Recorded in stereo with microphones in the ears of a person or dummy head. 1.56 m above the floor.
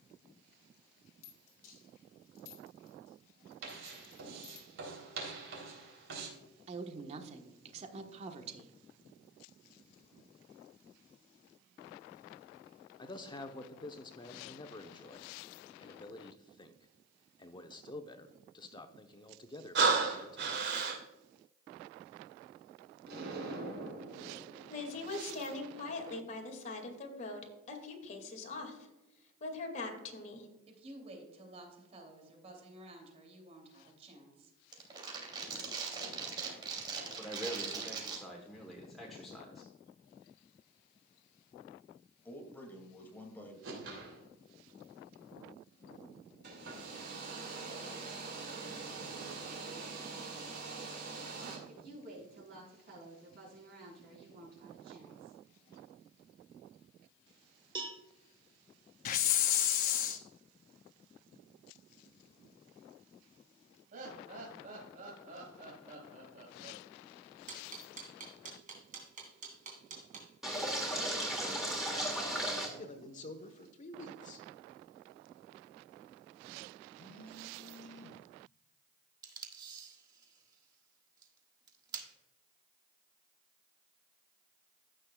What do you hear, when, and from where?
1.2 s a rattle: 50° left (ahead or behind), 2.5 m
3.6 s writing: 70° right (ahead or behind), 3.5 m
6.7 s a woman speaking: 40° right (ahead or behind), 1.2 m
13.0 s a man speaking: 25° left (ahead or behind), 0.8 m
19.8 s breathing: 60° right (ahead or behind), 1.3 m
23.1 s an explosion: 65° right (ahead or behind), 3.5 m
24.7 s a woman speaking: 45° left (ahead or behind), 2 m
30.7 s a woman speaking: 40° right (ahead or behind), 3 m
34.7 s crumpling: 25° right (ahead or behind), 2.5 m
37.2 s a man speaking: 5° left (ahead or behind), 1.1 m
42.2 s a man speaking: 10° left (ahead or behind), 2.5 m
43.6 s a whoosh: 70° right (ahead or behind), 2.5 m
46.4 s a hair dryer: 55° right (ahead or behind), 1.9 m
51.7 s a woman speaking: 50° right (ahead or behind), 4.5 m
57.8 s a cowbell: 25° right (ahead or behind), 0.7 m
59.0 s a hiss: 50° left (ahead or behind), 0.6 m
63.9 s laughter: 50° right (ahead or behind), 2 m
67.5 s ticking: 40° right (ahead or behind), 2.5 m
70.4 s dripping: centre (ahead or behind), 1.8 m
72.8 s a man speaking: 45° left (ahead or behind), 1.0 m
77.0 s a phone buzzing: 65° left (ahead or behind), 3 m
79.2 s tape being pulled: 20° right (ahead or behind), 1.5 m